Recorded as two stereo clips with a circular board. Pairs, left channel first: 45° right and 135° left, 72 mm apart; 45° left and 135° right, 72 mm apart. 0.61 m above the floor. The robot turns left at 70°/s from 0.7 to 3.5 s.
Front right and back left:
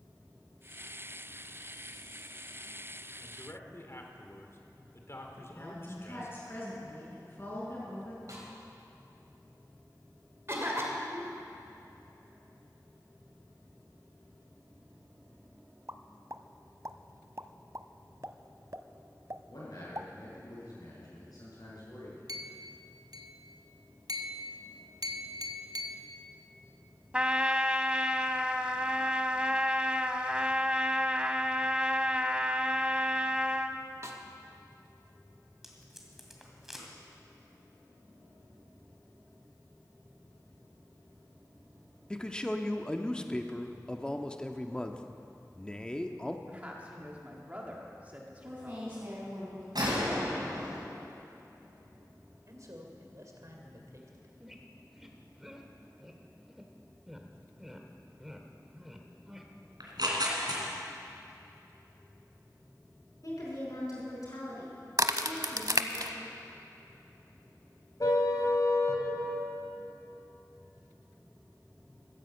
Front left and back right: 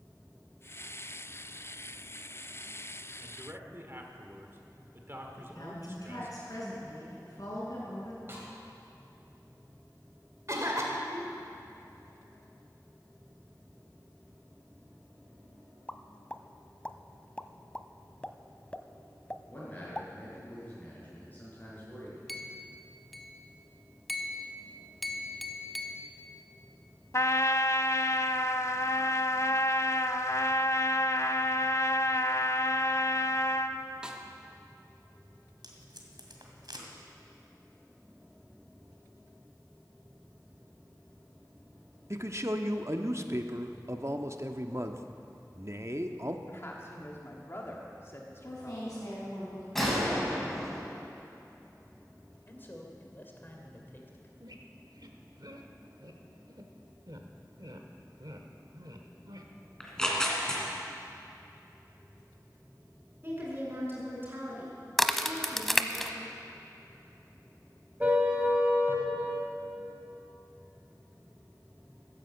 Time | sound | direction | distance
3.2 | a man speaking | 65° right | 1.8 m
5.4 | a woman speaking | 10° left | 6 m
8.3 | a snare drum | 170° left | 3.5 m
10.5 | a cough | 175° right | 2.5 m
15.9 | a pop | 115° left | 0.6 m
19.5 | a man speaking | 20° right | 7 m
22.3 | a clink | 135° left | 1.0 m
27.1 | a trumpet | 65° left | 0.6 m
34.0 | a snare drum | 150° left | 1.2 m
35.6 | tape being pulled | 140° right | 2 m
42.1 | a man speaking | 115° right | 0.9 m
46.5 | a woman speaking | 75° left | 1.5 m
48.4 | a woman speaking | 85° left | 3.5 m
49.8 | a gunshot | 130° left | 4.5 m
52.5 | a man speaking | 100° left | 2.5 m
54.4 | a squeak | 140° right | 1.2 m
59.8 | tearing paper | 125° left | 2.5 m
63.2 | a woman speaking | 75° right | 6 m
65.0 | a crack | 130° left | 0.7 m
68.0 | a car horn | 65° right | 2 m